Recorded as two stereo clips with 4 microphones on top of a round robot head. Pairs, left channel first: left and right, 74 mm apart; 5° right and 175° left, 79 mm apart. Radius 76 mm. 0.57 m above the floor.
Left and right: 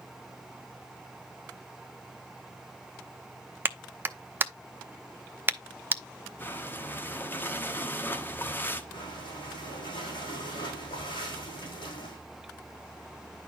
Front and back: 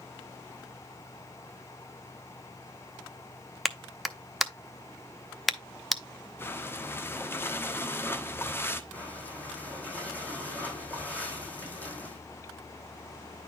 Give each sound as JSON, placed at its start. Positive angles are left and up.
{"t": 3.6, "sound": "a clap", "azimuth_deg": -100, "distance_m": 0.8}
{"t": 6.4, "sound": "breathing", "azimuth_deg": 40, "distance_m": 1.1}
{"t": 8.9, "sound": "breathing", "azimuth_deg": 65, "distance_m": 5.0}